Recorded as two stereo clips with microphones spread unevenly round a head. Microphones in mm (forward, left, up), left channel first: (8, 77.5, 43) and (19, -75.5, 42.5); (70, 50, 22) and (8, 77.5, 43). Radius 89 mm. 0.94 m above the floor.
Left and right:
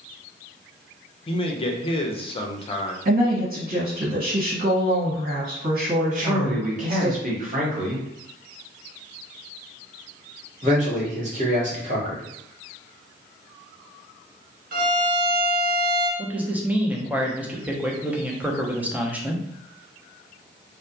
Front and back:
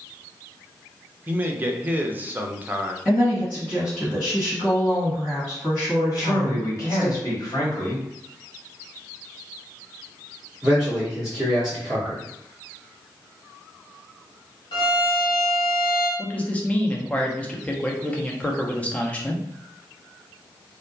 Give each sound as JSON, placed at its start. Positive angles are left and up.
{"t": 1.3, "sound": "a man speaking", "azimuth_deg": 80, "distance_m": 0.6}
{"t": 3.0, "sound": "a woman speaking", "azimuth_deg": -100, "distance_m": 1.5}
{"t": 6.1, "sound": "a man speaking", "azimuth_deg": -55, "distance_m": 1.1}
{"t": 10.6, "sound": "a man speaking", "azimuth_deg": -110, "distance_m": 1.2}
{"t": 14.7, "sound": "a violin", "azimuth_deg": -55, "distance_m": 0.7}
{"t": 16.2, "sound": "a man speaking", "azimuth_deg": -10, "distance_m": 0.6}